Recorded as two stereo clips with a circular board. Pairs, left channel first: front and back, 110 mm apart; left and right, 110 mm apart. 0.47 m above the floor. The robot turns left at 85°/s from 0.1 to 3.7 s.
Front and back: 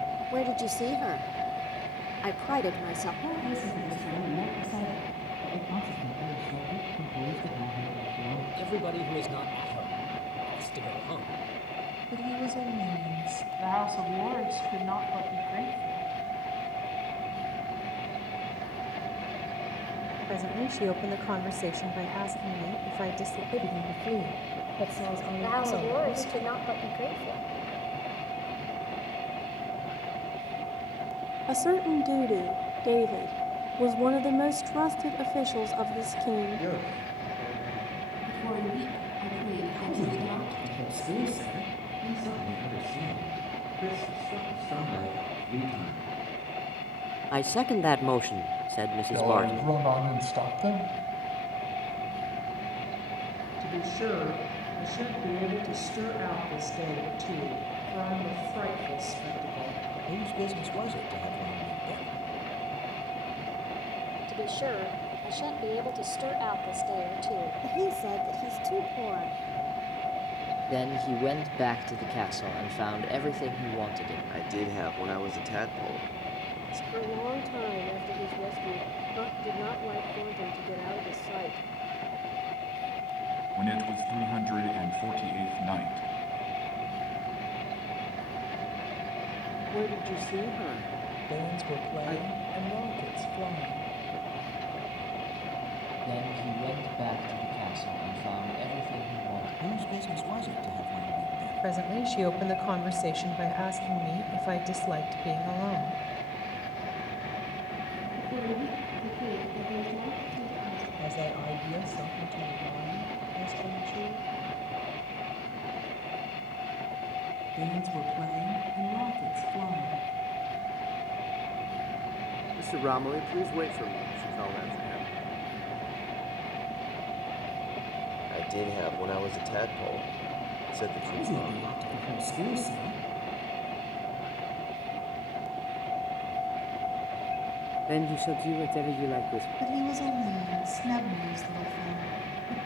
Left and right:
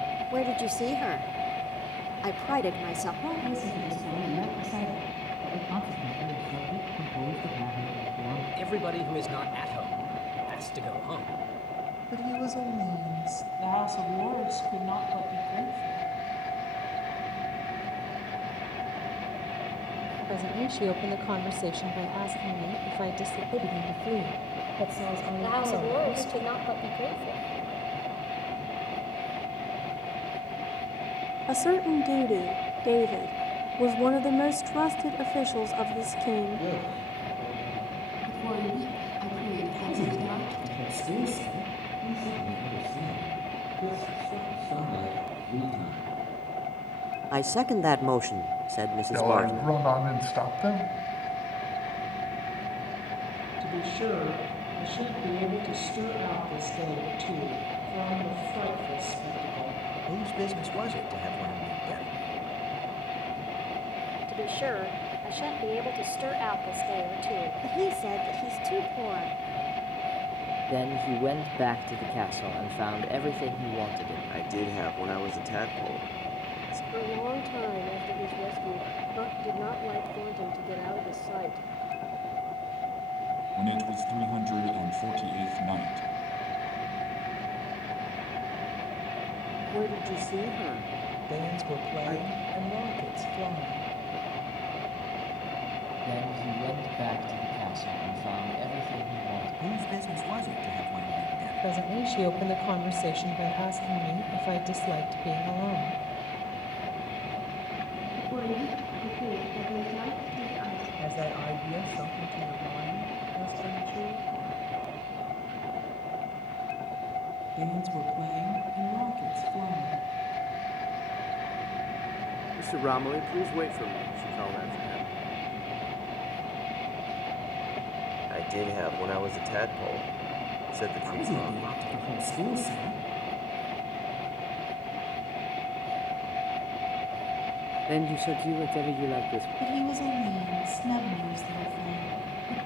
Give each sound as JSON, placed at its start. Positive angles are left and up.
{"t": 0.3, "sound": "a woman speaking", "azimuth_deg": -130, "distance_m": 1.1}
{"t": 3.2, "sound": "a woman speaking", "azimuth_deg": 5, "distance_m": 4.5}
{"t": 5.7, "sound": "a man speaking", "azimuth_deg": -15, "distance_m": 3.5}
{"t": 8.6, "sound": "a man speaking", "azimuth_deg": 5, "distance_m": 2.5}
{"t": 12.1, "sound": "a woman speaking", "azimuth_deg": 150, "distance_m": 2.0}
{"t": 13.6, "sound": "a woman speaking", "azimuth_deg": 105, "distance_m": 4.5}
{"t": 20.3, "sound": "a woman speaking", "azimuth_deg": -120, "distance_m": 1.2}
{"t": 23.5, "sound": "a woman speaking", "azimuth_deg": -45, "distance_m": 1.9}
{"t": 25.4, "sound": "a woman speaking", "azimuth_deg": 55, "distance_m": 2.5}
{"t": 31.5, "sound": "a woman speaking", "azimuth_deg": 140, "distance_m": 0.9}
{"t": 36.6, "sound": "a man speaking", "azimuth_deg": 65, "distance_m": 7.0}
{"t": 38.3, "sound": "a woman speaking", "azimuth_deg": 35, "distance_m": 4.5}
{"t": 39.7, "sound": "a woman speaking", "azimuth_deg": -100, "distance_m": 8.5}
{"t": 42.0, "sound": "a man speaking", "azimuth_deg": 85, "distance_m": 8.0}
{"t": 47.3, "sound": "a man speaking", "azimuth_deg": -55, "distance_m": 0.8}
{"t": 49.1, "sound": "a man speaking", "azimuth_deg": 165, "distance_m": 3.5}
{"t": 53.6, "sound": "a woman speaking", "azimuth_deg": -125, "distance_m": 7.5}
{"t": 60.1, "sound": "a man speaking", "azimuth_deg": 5, "distance_m": 2.0}
{"t": 64.3, "sound": "a woman speaking", "azimuth_deg": -160, "distance_m": 1.6}
{"t": 67.6, "sound": "a woman speaking", "azimuth_deg": -170, "distance_m": 0.7}
{"t": 70.7, "sound": "a man speaking", "azimuth_deg": -80, "distance_m": 0.7}
{"t": 74.3, "sound": "a man speaking", "azimuth_deg": 105, "distance_m": 0.8}
{"t": 76.9, "sound": "a woman speaking", "azimuth_deg": 45, "distance_m": 1.1}
{"t": 83.6, "sound": "a man speaking", "azimuth_deg": -75, "distance_m": 3.0}
{"t": 89.7, "sound": "a woman speaking", "azimuth_deg": -55, "distance_m": 1.1}
{"t": 91.3, "sound": "a woman speaking", "azimuth_deg": -40, "distance_m": 2.0}
{"t": 96.0, "sound": "a man speaking", "azimuth_deg": -140, "distance_m": 3.5}
{"t": 99.6, "sound": "a man speaking", "azimuth_deg": -25, "distance_m": 3.0}
{"t": 101.6, "sound": "a woman speaking", "azimuth_deg": 90, "distance_m": 2.0}
{"t": 108.2, "sound": "a woman speaking", "azimuth_deg": 165, "distance_m": 5.0}
{"t": 111.0, "sound": "a woman speaking", "azimuth_deg": 15, "distance_m": 3.0}
{"t": 117.6, "sound": "a woman speaking", "azimuth_deg": -70, "distance_m": 5.0}
{"t": 122.6, "sound": "a man speaking", "azimuth_deg": 135, "distance_m": 1.0}
{"t": 128.3, "sound": "a man speaking", "azimuth_deg": -25, "distance_m": 1.8}
{"t": 131.0, "sound": "a woman speaking", "azimuth_deg": -160, "distance_m": 5.0}
{"t": 137.9, "sound": "a man speaking", "azimuth_deg": -40, "distance_m": 0.8}
{"t": 139.6, "sound": "a woman speaking", "azimuth_deg": 120, "distance_m": 4.0}